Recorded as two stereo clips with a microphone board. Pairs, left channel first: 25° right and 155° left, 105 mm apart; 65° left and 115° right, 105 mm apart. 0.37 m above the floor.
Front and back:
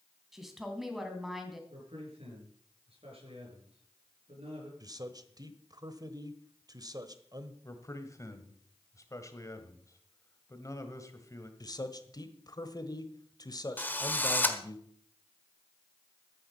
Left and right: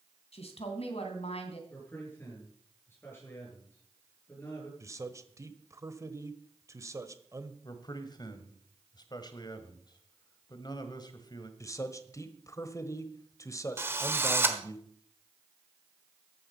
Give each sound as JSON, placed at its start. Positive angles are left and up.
{"t": 0.3, "sound": "a woman speaking", "azimuth_deg": 70, "distance_m": 2.5}
{"t": 1.7, "sound": "a man speaking", "azimuth_deg": 135, "distance_m": 6.5}
{"t": 4.8, "sound": "a man speaking", "azimuth_deg": -165, "distance_m": 1.2}
{"t": 7.6, "sound": "a man speaking", "azimuth_deg": 30, "distance_m": 1.8}
{"t": 11.6, "sound": "a man speaking", "azimuth_deg": 15, "distance_m": 1.3}
{"t": 13.8, "sound": "a drill", "azimuth_deg": -75, "distance_m": 1.2}